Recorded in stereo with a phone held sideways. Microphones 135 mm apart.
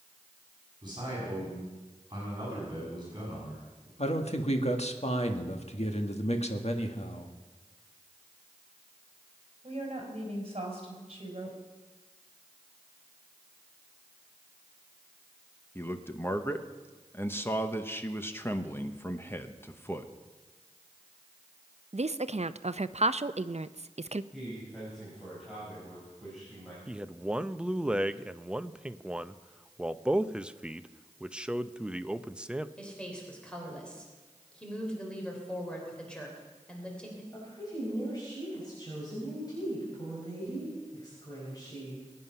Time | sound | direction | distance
0.8 | a man speaking | 35° right (ahead or behind) | 6 m
4.0 | a man speaking | 55° left (ahead or behind) | 1.5 m
9.6 | a woman speaking | 45° right (ahead or behind) | 4.5 m
15.8 | a man speaking | 15° left (ahead or behind) | 1.0 m
21.9 | a woman speaking | 55° right (ahead or behind) | 0.5 m
24.3 | a man speaking | centre (ahead or behind) | 5.5 m
26.9 | a man speaking | 5° right (ahead or behind) | 0.6 m
32.8 | a woman speaking | 10° left (ahead or behind) | 3.5 m
37.3 | a woman speaking | 30° left (ahead or behind) | 5.5 m